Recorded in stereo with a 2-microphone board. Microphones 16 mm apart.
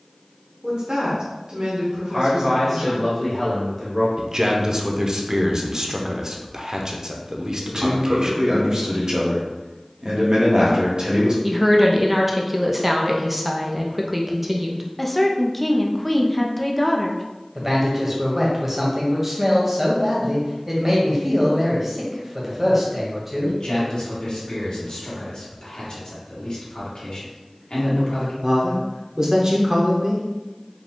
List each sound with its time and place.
0.6 s a woman speaking: 70° right (ahead or behind), 1.0 m
2.1 s a man speaking: centre (ahead or behind), 1.1 m
4.2 s a man speaking: 40° right (ahead or behind), 0.6 m
7.7 s a man speaking: 55° right (ahead or behind), 1.2 m
11.4 s a woman speaking: 10° right (ahead or behind), 0.5 m
15.0 s a woman speaking: 10° left (ahead or behind), 0.5 m
17.6 s a man speaking: 20° right (ahead or behind), 1.2 m
23.5 s a man speaking: 70° left (ahead or behind), 1.7 m
28.4 s a man speaking: 50° right (ahead or behind), 0.6 m